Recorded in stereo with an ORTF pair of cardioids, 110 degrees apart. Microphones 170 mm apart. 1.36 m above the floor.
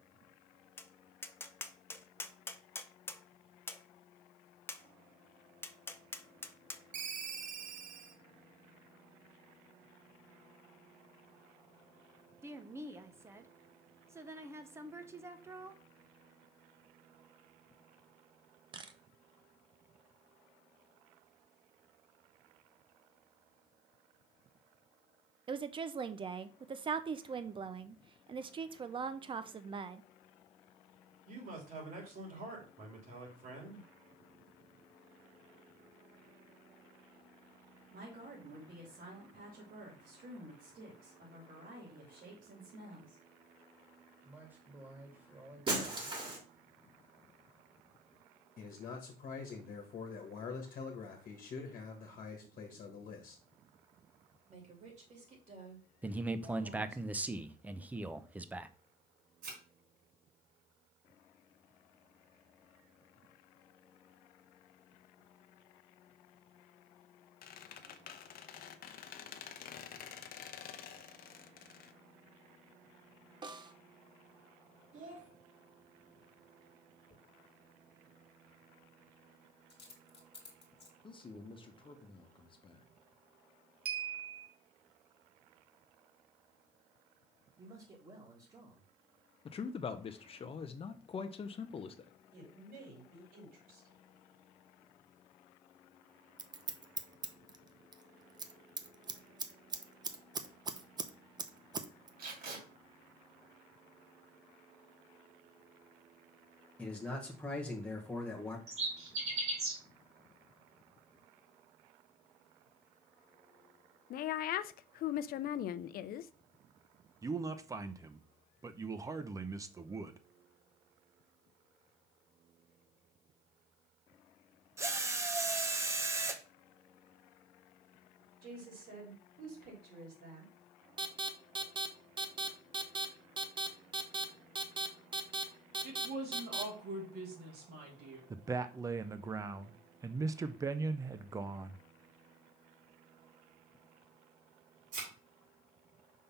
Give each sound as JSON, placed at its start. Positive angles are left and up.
{"t": 0.8, "sound": "tapping", "azimuth_deg": 15, "distance_m": 0.6}
{"t": 6.9, "sound": "a ringtone", "azimuth_deg": -50, "distance_m": 0.9}
{"t": 12.4, "sound": "a woman speaking", "azimuth_deg": -15, "distance_m": 1.0}
{"t": 18.7, "sound": "a camera shutter", "azimuth_deg": -30, "distance_m": 0.8}
{"t": 25.5, "sound": "a woman speaking", "azimuth_deg": -30, "distance_m": 0.7}
{"t": 31.3, "sound": "a man speaking", "azimuth_deg": -50, "distance_m": 3.0}
{"t": 37.9, "sound": "a woman speaking", "azimuth_deg": -55, "distance_m": 3.0}
{"t": 44.2, "sound": "a man speaking", "azimuth_deg": -15, "distance_m": 2.0}
{"t": 45.7, "sound": "breaking glass", "azimuth_deg": -30, "distance_m": 2.0}
{"t": 48.6, "sound": "a man speaking", "azimuth_deg": 55, "distance_m": 1.4}
{"t": 54.5, "sound": "a woman speaking", "azimuth_deg": -45, "distance_m": 2.5}
{"t": 56.0, "sound": "a man speaking", "azimuth_deg": -10, "distance_m": 0.6}
{"t": 59.4, "sound": "a thud", "azimuth_deg": -60, "distance_m": 3.5}
{"t": 67.4, "sound": "a squeak", "azimuth_deg": 65, "distance_m": 0.7}
{"t": 73.4, "sound": "a snare drum", "azimuth_deg": -25, "distance_m": 0.8}
{"t": 74.9, "sound": "a child speaking", "azimuth_deg": -50, "distance_m": 2.5}
{"t": 77.1, "sound": "a dropped coin", "azimuth_deg": 35, "distance_m": 2.5}
{"t": 81.0, "sound": "a man speaking", "azimuth_deg": 30, "distance_m": 1.3}
{"t": 83.8, "sound": "a clink", "azimuth_deg": -65, "distance_m": 1.3}
{"t": 87.6, "sound": "a man speaking", "azimuth_deg": -25, "distance_m": 2.0}
{"t": 89.5, "sound": "a man speaking", "azimuth_deg": 35, "distance_m": 0.6}
{"t": 92.3, "sound": "a woman speaking", "azimuth_deg": -65, "distance_m": 4.0}
{"t": 96.4, "sound": "scissors", "azimuth_deg": -25, "distance_m": 0.8}
{"t": 102.2, "sound": "tape being pulled", "azimuth_deg": -60, "distance_m": 3.5}
{"t": 106.8, "sound": "a man speaking", "azimuth_deg": 5, "distance_m": 1.3}
{"t": 108.7, "sound": "a bird", "azimuth_deg": -40, "distance_m": 2.5}
{"t": 114.1, "sound": "a woman speaking", "azimuth_deg": 65, "distance_m": 0.5}
{"t": 117.2, "sound": "a man speaking", "azimuth_deg": -20, "distance_m": 0.7}
{"t": 124.8, "sound": "a drill", "azimuth_deg": -15, "distance_m": 0.8}
{"t": 128.4, "sound": "a woman speaking", "azimuth_deg": -60, "distance_m": 3.5}
{"t": 131.0, "sound": "an alarm", "azimuth_deg": -25, "distance_m": 0.9}
{"t": 135.8, "sound": "a woman speaking", "azimuth_deg": -70, "distance_m": 3.0}
{"t": 138.3, "sound": "a man speaking", "azimuth_deg": -20, "distance_m": 0.5}
{"t": 144.9, "sound": "a thud", "azimuth_deg": -55, "distance_m": 2.5}